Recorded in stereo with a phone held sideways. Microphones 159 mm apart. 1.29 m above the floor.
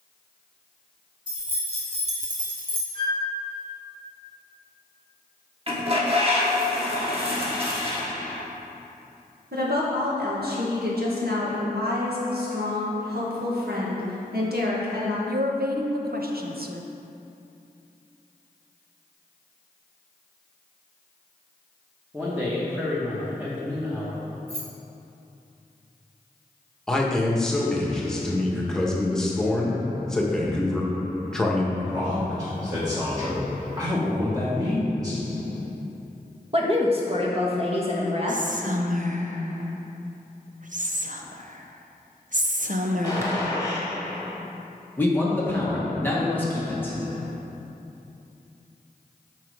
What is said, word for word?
But above all else, she needed just now a wise, strong, helpful friend, and Derek had not. You're evading the question, sir. One day, Prairie Runner, afternoon hour. I am so anxious to meet your cousin, Miss Thorne, said Vancouver, trying to... Robbed, said Sancho. I don't know what that means. What news? Queried both ladies in a breath. Summer. Summer. Summer. We won the power. Now we must keep it.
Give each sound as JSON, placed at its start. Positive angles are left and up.
{"t": 1.3, "sound": "keys jangling", "side_deg": -30, "distance_m": 2.0}
{"t": 3.0, "sound": "a flute", "side_deg": -60, "distance_m": 1.6}
{"t": 5.7, "sound": "a bird", "side_deg": -35, "distance_m": 1.2}
{"t": 9.5, "sound": "a woman speaking", "side_deg": -80, "distance_m": 1.5}
{"t": 15.3, "sound": "a woman speaking", "side_deg": -70, "distance_m": 0.6}
{"t": 22.1, "sound": "a man speaking", "side_deg": -10, "distance_m": 1.2}
{"t": 24.5, "sound": "keys jangling", "side_deg": -70, "distance_m": 2.5}
{"t": 26.9, "sound": "a man speaking", "side_deg": 5, "distance_m": 1.1}
{"t": 31.8, "sound": "a man speaking", "side_deg": -25, "distance_m": 1.4}
{"t": 36.5, "sound": "a woman speaking", "side_deg": -40, "distance_m": 1.2}
{"t": 38.3, "sound": "whispering", "side_deg": -55, "distance_m": 0.7}
{"t": 43.0, "sound": "a gunshot", "side_deg": 20, "distance_m": 1.4}
{"t": 45.0, "sound": "a man speaking", "side_deg": 15, "distance_m": 1.5}